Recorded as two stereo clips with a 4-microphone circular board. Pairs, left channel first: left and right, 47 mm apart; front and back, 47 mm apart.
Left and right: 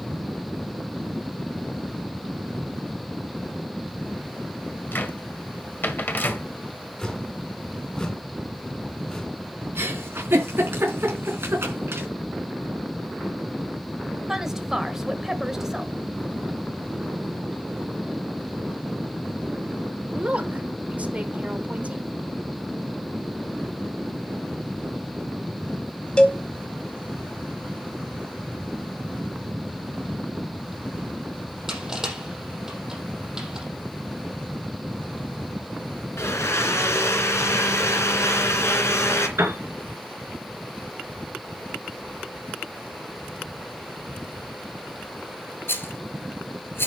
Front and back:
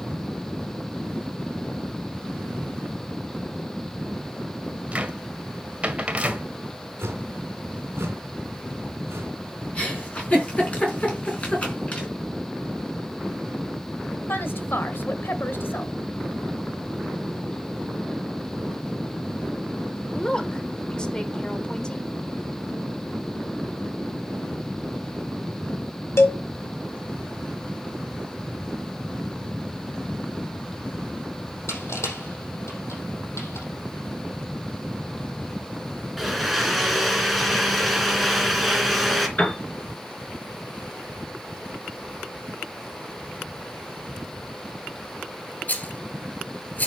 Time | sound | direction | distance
4.9 | a cupboard door | 125° left | 1.7 m
7.0 | a whoosh | 160° left | 2.5 m
9.8 | a giggle | 60° right | 4.5 m
14.3 | a woman speaking | 15° right | 1.6 m
20.1 | a woman speaking | 55° right | 1.5 m
26.2 | a cowbell | 20° left | 1.3 m
31.7 | crushing | 15° right | 4.5 m
36.2 | a blender | 90° left | 3 m
39.4 | a piano | 60° right | 5 m
45.7 | a rattle | 55° left | 1.9 m